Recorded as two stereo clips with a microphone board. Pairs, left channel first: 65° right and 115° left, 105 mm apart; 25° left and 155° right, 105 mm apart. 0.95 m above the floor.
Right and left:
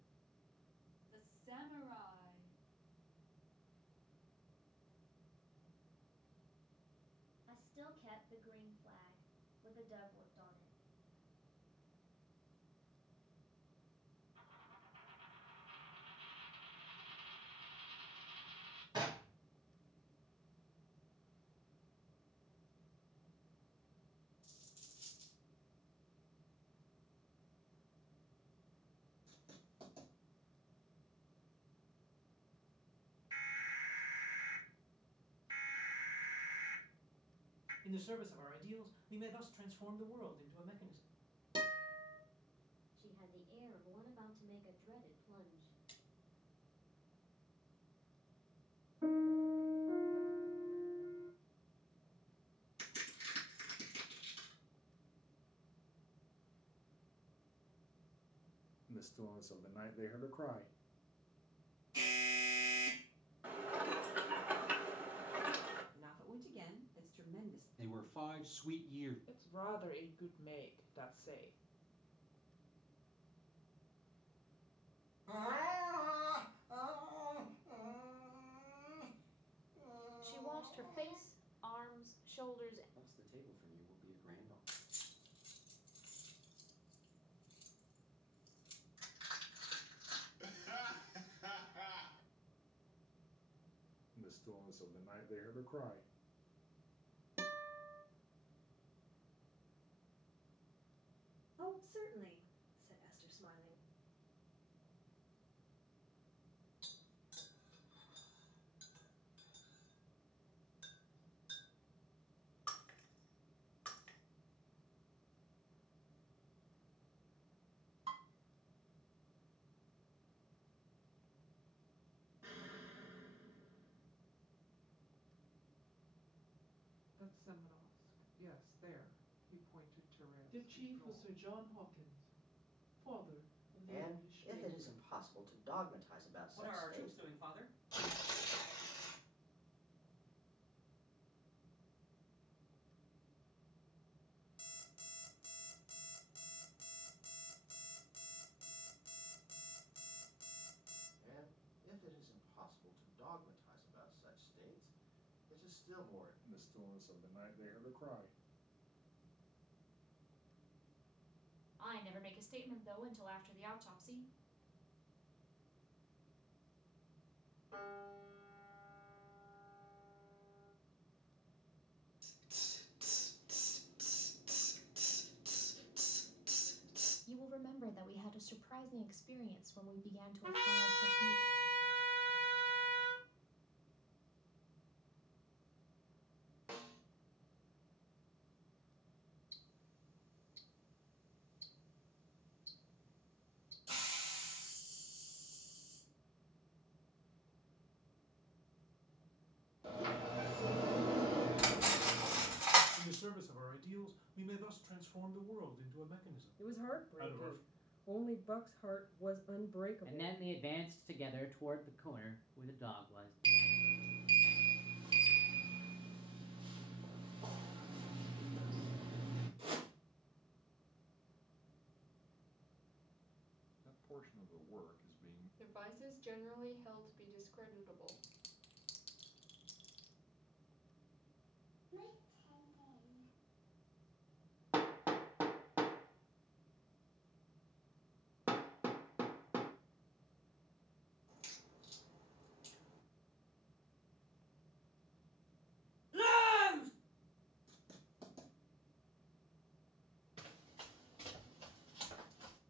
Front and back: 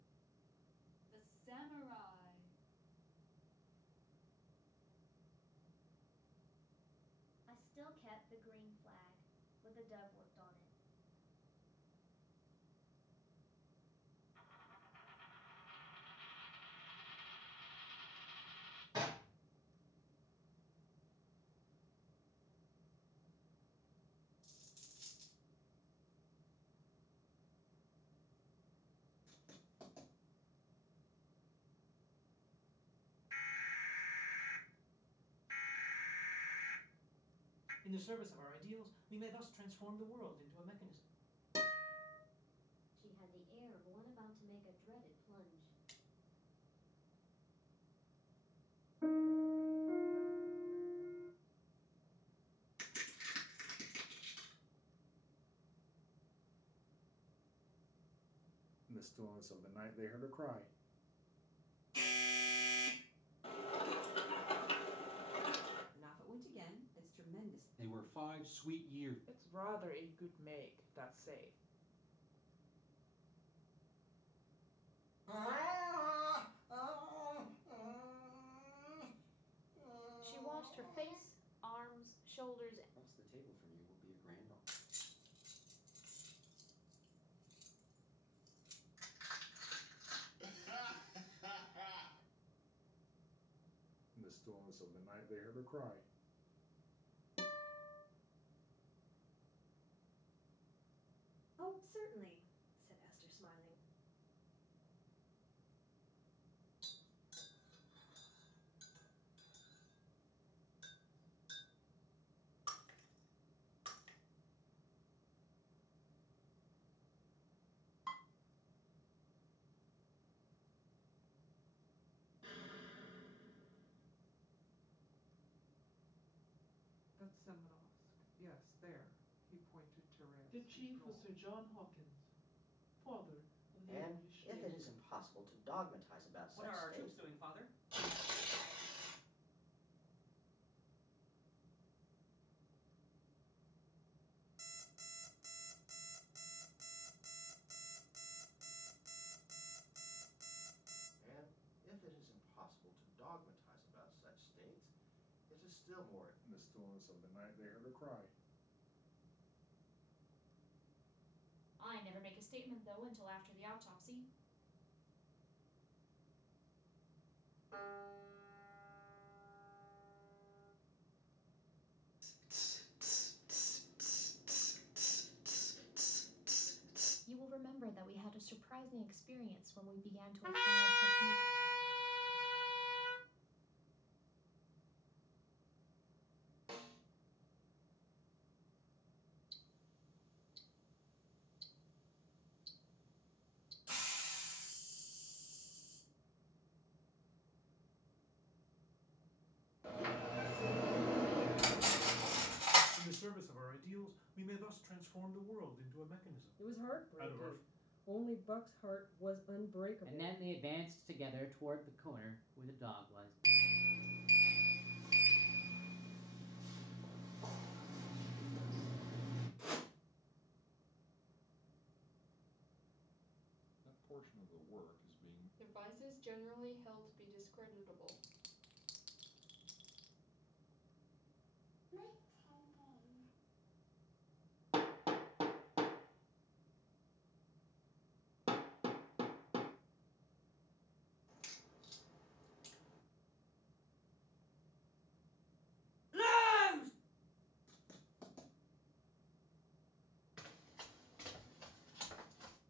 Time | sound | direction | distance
1.1 | a woman speaking | 155° left | 3.5 m
7.5 | a woman speaking | 120° left | 2.5 m
14.3 | a dropped coin | 115° left | 1.8 m
18.9 | knocking | 155° left | 1.6 m
24.4 | a dropped coin | 110° left | 2 m
29.3 | writing | 130° left | 3.5 m
33.3 | an alarm | 150° left | 3 m
37.8 | a man speaking | 155° left | 3.5 m
41.5 | a guitar | 145° left | 1.0 m
43.0 | a woman speaking | 160° left | 2.5 m
45.9 | a splash | 70° right | 0.8 m
49.0 | a piano | 145° left | 2.5 m
52.8 | a crack | 125° left | 3.5 m
58.9 | a man speaking | 110° right | 0.5 m
61.9 | an alarm | 160° left | 3.5 m
63.4 | dishes clattering | 35° left | 0.7 m
65.9 | a woman speaking | 155° left | 0.9 m
67.8 | a man speaking | straight behind | 0.8 m
69.3 | a woman speaking | 95° right | 0.7 m
75.3 | crying | 170° left | 2.5 m
80.2 | a woman speaking | 25° right | 0.7 m
83.0 | a man speaking | 90° left | 1.1 m
84.7 | keys jangling | 105° right | 1.0 m
89.0 | crushing | 145° left | 3.5 m
90.4 | laughter | 170° left | 1.9 m
94.2 | a man speaking | 120° right | 0.7 m
97.4 | a guitar | 45° left | 0.6 m
101.6 | a woman speaking | 130° left | 2.5 m
106.8 | tapping | straight behind | 2 m
112.7 | breaking glass | 145° right | 1.3 m
118.1 | dishes clattering | 115° left | 2.5 m
122.4 | an explosion | 175° left | 1.5 m
127.2 | a woman speaking | 145° left | 3 m
130.5 | a woman speaking | 120° left | 3 m
133.9 | a man speaking | 155° left | 3.5 m
136.6 | a man speaking | 155° left | 3.5 m
137.9 | tearing paper | 120° right | 1.0 m
144.6 | an alarm clock | 100° right | 0.6 m
151.2 | a man speaking | 130° left | 3 m
156.4 | a man speaking | 130° left | 1.7 m
161.8 | a woman speaking | 165° right | 1.6 m
167.7 | a piano | 145° left | 2 m
172.2 | a hiss | 135° left | 0.8 m
177.3 | a woman speaking | 95° right | 0.9 m
180.4 | a trumpet | 125° left | 0.8 m
186.7 | a snare drum | straight behind | 1.5 m
189.5 | ticking | straight behind | 0.6 m
193.9 | a hiss | 125° left | 2 m
199.8 | a sliding door | 130° left | 1.9 m
201.6 | cutlery clinking | 175° right | 1.5 m
203.0 | a man speaking | 135° left | 1.5 m
206.6 | a woman speaking | 5° right | 0.6 m
210.1 | a man speaking | 125° right | 0.6 m
213.4 | a sliding door | 150° left | 0.8 m
219.6 | a whoosh | 120° left | 1.7 m
223.8 | a man speaking | straight ahead | 0.7 m
225.6 | a woman speaking | straight behind | 1.9 m
228.1 | a clink | 80° right | 0.5 m
231.9 | a child speaking | 145° left | 2.5 m
234.7 | hammering | 175° right | 0.8 m
241.3 | a crack | 105° left | 1.6 m
246.1 | a shout | 130° left | 4 m
247.7 | writing | 100° left | 1.7 m
250.4 | running footsteps | 125° left | 4 m